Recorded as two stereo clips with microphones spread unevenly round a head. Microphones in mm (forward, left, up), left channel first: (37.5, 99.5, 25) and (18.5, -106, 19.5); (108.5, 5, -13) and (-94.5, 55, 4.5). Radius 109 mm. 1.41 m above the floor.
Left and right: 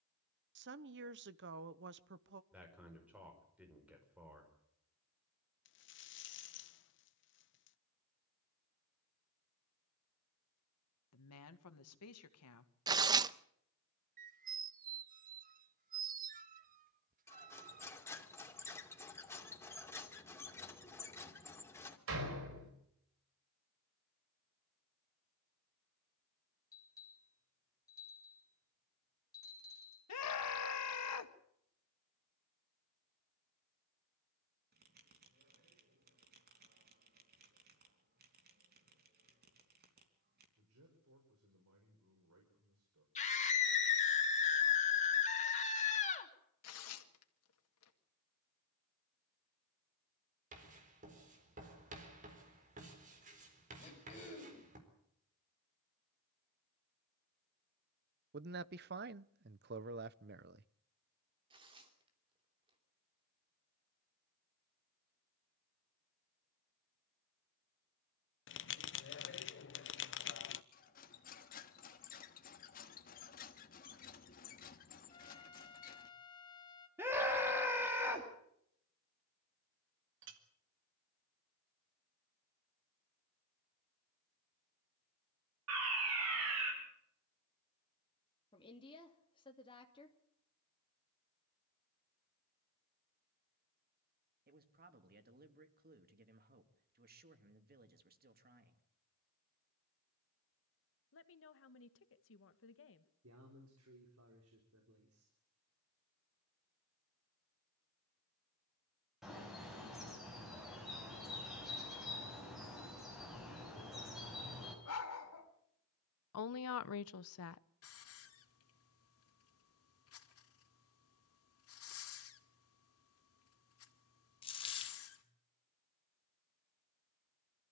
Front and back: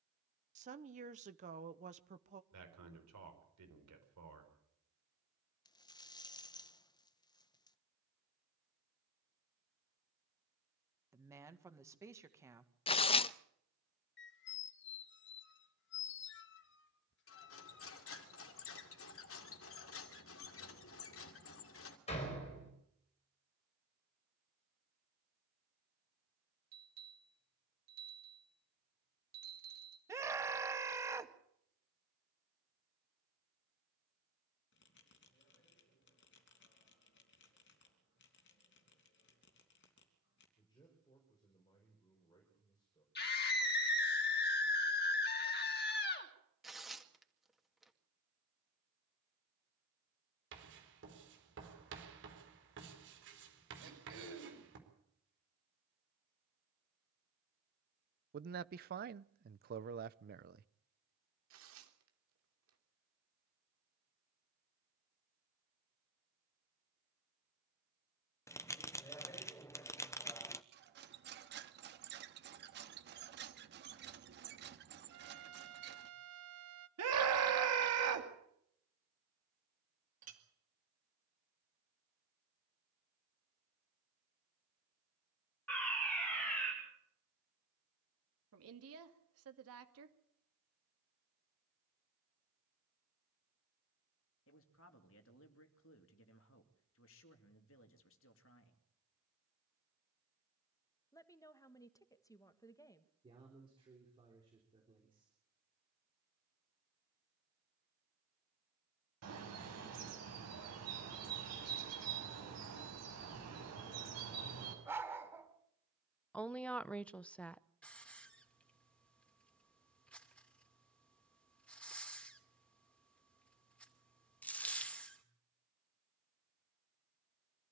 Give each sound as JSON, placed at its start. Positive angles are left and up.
{"t": 0.6, "sound": "a woman speaking", "azimuth_deg": -135, "distance_m": 0.8}
{"t": 2.5, "sound": "a man speaking", "azimuth_deg": 180, "distance_m": 5.0}
{"t": 5.7, "sound": "a rattle", "azimuth_deg": 60, "distance_m": 0.7}
{"t": 11.1, "sound": "a woman speaking", "azimuth_deg": 90, "distance_m": 1.8}
{"t": 12.9, "sound": "tearing paper", "azimuth_deg": -50, "distance_m": 0.6}
{"t": 14.2, "sound": "a squeak", "azimuth_deg": -50, "distance_m": 1.0}
{"t": 17.3, "sound": "cutlery clinking", "azimuth_deg": 5, "distance_m": 2.5}
{"t": 22.1, "sound": "a door slam", "azimuth_deg": -80, "distance_m": 5.0}
{"t": 26.7, "sound": "a bell", "azimuth_deg": 160, "distance_m": 5.5}
{"t": 30.1, "sound": "a scream", "azimuth_deg": 90, "distance_m": 2.0}
{"t": 34.7, "sound": "a bell", "azimuth_deg": -55, "distance_m": 3.0}
{"t": 40.6, "sound": "a man speaking", "azimuth_deg": -90, "distance_m": 5.0}
{"t": 43.1, "sound": "a scream", "azimuth_deg": 30, "distance_m": 2.5}
{"t": 46.6, "sound": "tearing paper", "azimuth_deg": 75, "distance_m": 2.0}
{"t": 50.5, "sound": "writing", "azimuth_deg": -155, "distance_m": 4.0}
{"t": 53.8, "sound": "throat clearing", "azimuth_deg": 145, "distance_m": 6.5}
{"t": 58.3, "sound": "a man speaking", "azimuth_deg": -145, "distance_m": 0.6}
{"t": 61.5, "sound": "tearing paper", "azimuth_deg": -165, "distance_m": 3.0}
{"t": 68.5, "sound": "a bell", "azimuth_deg": 60, "distance_m": 1.1}
{"t": 70.7, "sound": "cutlery clinking", "azimuth_deg": 135, "distance_m": 1.4}
{"t": 75.1, "sound": "a trumpet", "azimuth_deg": 155, "distance_m": 1.2}
{"t": 77.0, "sound": "a scream", "azimuth_deg": -175, "distance_m": 2.5}
{"t": 80.2, "sound": "a clink", "azimuth_deg": -135, "distance_m": 2.5}
{"t": 85.7, "sound": "a fire alarm", "azimuth_deg": -95, "distance_m": 9.5}
{"t": 88.5, "sound": "a woman speaking", "azimuth_deg": 155, "distance_m": 2.5}
{"t": 94.5, "sound": "a man speaking", "azimuth_deg": -50, "distance_m": 2.5}
{"t": 101.1, "sound": "a woman speaking", "azimuth_deg": 60, "distance_m": 1.6}
{"t": 103.2, "sound": "a man speaking", "azimuth_deg": -125, "distance_m": 3.5}
{"t": 109.2, "sound": "a bird", "azimuth_deg": 175, "distance_m": 5.5}
{"t": 114.8, "sound": "a dog barking", "azimuth_deg": 90, "distance_m": 3.0}
{"t": 116.3, "sound": "a woman speaking", "azimuth_deg": 70, "distance_m": 0.7}
{"t": 117.8, "sound": "a hiss", "azimuth_deg": 70, "distance_m": 2.5}
{"t": 124.4, "sound": "a dropped coin", "azimuth_deg": 70, "distance_m": 0.7}